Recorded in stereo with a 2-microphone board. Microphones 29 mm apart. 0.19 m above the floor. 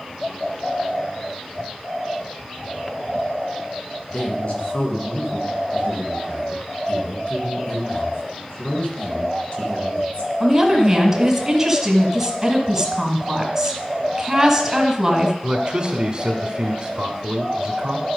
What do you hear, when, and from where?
4.1 s a man speaking: 50° left (ahead or behind), 2.5 m
10.4 s a woman speaking: 15° right (ahead or behind), 1.6 m
15.4 s a man speaking: 35° right (ahead or behind), 1.3 m